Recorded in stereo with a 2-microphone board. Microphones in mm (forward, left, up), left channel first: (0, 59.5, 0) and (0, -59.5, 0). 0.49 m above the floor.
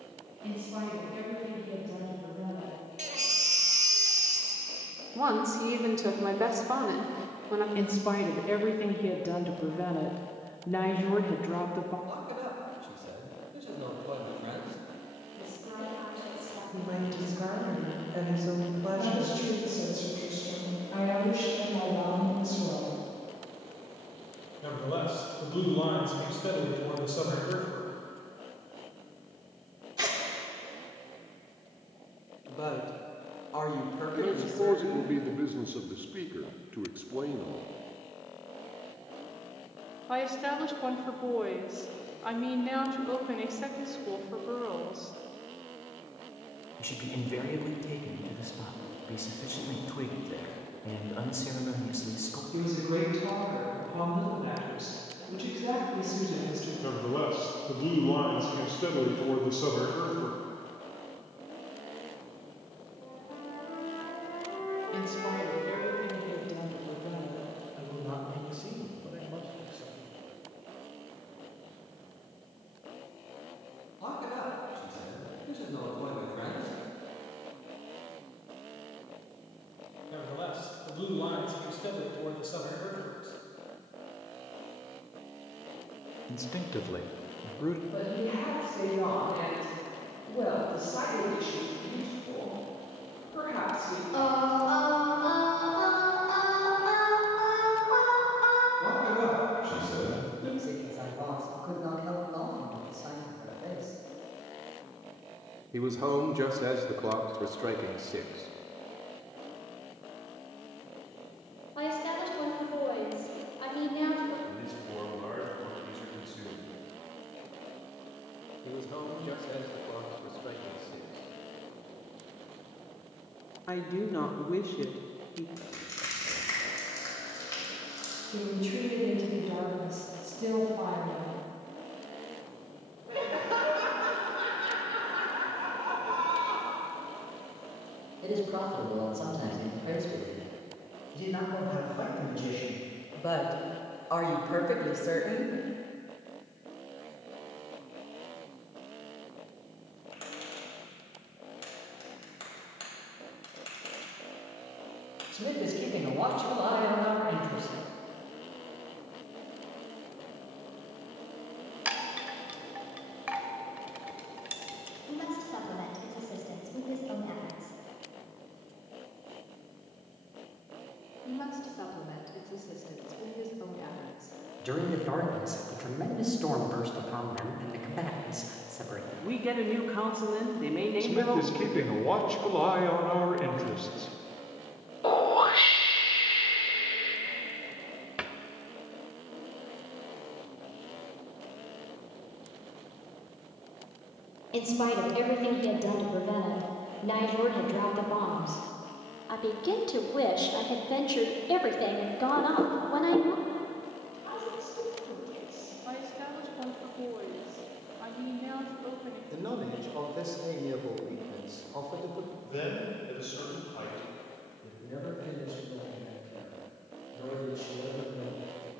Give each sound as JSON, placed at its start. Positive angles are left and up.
{"t": 0.4, "sound": "a woman speaking", "side_deg": -10, "distance_m": 4.0}
{"t": 3.0, "sound": "a baby crying", "side_deg": -80, "distance_m": 0.7}
{"t": 5.2, "sound": "a woman speaking", "side_deg": -25, "distance_m": 1.0}
{"t": 7.8, "sound": "a woman speaking", "side_deg": 15, "distance_m": 0.7}
{"t": 12.1, "sound": "a man speaking", "side_deg": -65, "distance_m": 1.7}
{"t": 15.4, "sound": "a woman speaking", "side_deg": -45, "distance_m": 4.5}
{"t": 16.7, "sound": "a woman speaking", "side_deg": -30, "distance_m": 2.5}
{"t": 18.9, "sound": "a woman speaking", "side_deg": 30, "distance_m": 4.0}
{"t": 24.6, "sound": "a man speaking", "side_deg": 45, "distance_m": 1.5}
{"t": 30.0, "sound": "tearing paper", "side_deg": -35, "distance_m": 1.2}
{"t": 32.5, "sound": "a woman speaking", "side_deg": 35, "distance_m": 1.3}
{"t": 34.1, "sound": "a man speaking", "side_deg": -15, "distance_m": 0.7}
{"t": 40.1, "sound": "a woman speaking", "side_deg": -5, "distance_m": 1.0}
{"t": 46.8, "sound": "a man speaking", "side_deg": 20, "distance_m": 1.2}
{"t": 52.5, "sound": "a woman speaking", "side_deg": -70, "distance_m": 4.5}
{"t": 56.8, "sound": "a man speaking", "side_deg": 35, "distance_m": 1.2}
{"t": 62.9, "sound": "a flute", "side_deg": 35, "distance_m": 3.0}
{"t": 64.9, "sound": "a woman speaking", "side_deg": 50, "distance_m": 1.6}
{"t": 67.8, "sound": "a man speaking", "side_deg": -10, "distance_m": 2.0}
{"t": 74.0, "sound": "a man speaking", "side_deg": 60, "distance_m": 4.0}
{"t": 80.1, "sound": "a man speaking", "side_deg": 45, "distance_m": 1.8}
{"t": 86.3, "sound": "a man speaking", "side_deg": 25, "distance_m": 0.7}
{"t": 87.9, "sound": "a woman speaking", "side_deg": 45, "distance_m": 2.0}
{"t": 94.1, "sound": "singing", "side_deg": 70, "distance_m": 4.0}
{"t": 98.8, "sound": "a man speaking", "side_deg": 5, "distance_m": 4.5}
{"t": 100.6, "sound": "a man speaking", "side_deg": -30, "distance_m": 3.0}
{"t": 105.7, "sound": "a man speaking", "side_deg": -30, "distance_m": 0.8}
{"t": 111.8, "sound": "a woman speaking", "side_deg": 50, "distance_m": 1.8}
{"t": 114.5, "sound": "a man speaking", "side_deg": 0, "distance_m": 4.5}
{"t": 118.6, "sound": "a man speaking", "side_deg": 45, "distance_m": 1.4}
{"t": 123.7, "sound": "a woman speaking", "side_deg": 25, "distance_m": 0.7}
{"t": 125.6, "sound": "crushing", "side_deg": 30, "distance_m": 2.5}
{"t": 128.3, "sound": "a woman speaking", "side_deg": -75, "distance_m": 3.5}
{"t": 133.1, "sound": "laughter", "side_deg": -50, "distance_m": 1.6}
{"t": 138.2, "sound": "a man speaking", "side_deg": -60, "distance_m": 2.5}
{"t": 141.1, "sound": "a man speaking", "side_deg": 45, "distance_m": 2.5}
{"t": 143.2, "sound": "a woman speaking", "side_deg": 25, "distance_m": 1.6}
{"t": 150.1, "sound": "tapping", "side_deg": 50, "distance_m": 2.5}
{"t": 155.3, "sound": "a man speaking", "side_deg": -50, "distance_m": 2.0}
{"t": 161.8, "sound": "a chime", "side_deg": -15, "distance_m": 0.8}
{"t": 165.1, "sound": "a woman speaking", "side_deg": 30, "distance_m": 2.5}
{"t": 171.2, "sound": "a woman speaking", "side_deg": 30, "distance_m": 1.3}
{"t": 174.6, "sound": "a man speaking", "side_deg": -5, "distance_m": 1.6}
{"t": 179.1, "sound": "a woman speaking", "side_deg": -15, "distance_m": 0.7}
{"t": 181.0, "sound": "a man speaking", "side_deg": 5, "distance_m": 1.0}
{"t": 185.0, "sound": "a whoosh", "side_deg": 45, "distance_m": 0.5}
{"t": 188.2, "sound": "a cupboard door", "side_deg": -10, "distance_m": 0.5}
{"t": 194.5, "sound": "a woman speaking", "side_deg": 55, "distance_m": 1.4}
{"t": 199.3, "sound": "a woman speaking", "side_deg": 35, "distance_m": 0.9}
{"t": 202.4, "sound": "knocking", "side_deg": -20, "distance_m": 0.6}
{"t": 204.1, "sound": "a woman speaking", "side_deg": 65, "distance_m": 3.5}
{"t": 205.8, "sound": "a woman speaking", "side_deg": -25, "distance_m": 1.1}
{"t": 209.3, "sound": "a man speaking", "side_deg": -30, "distance_m": 1.3}
{"t": 212.4, "sound": "a man speaking", "side_deg": 60, "distance_m": 2.5}
{"t": 214.8, "sound": "a man speaking", "side_deg": 25, "distance_m": 4.0}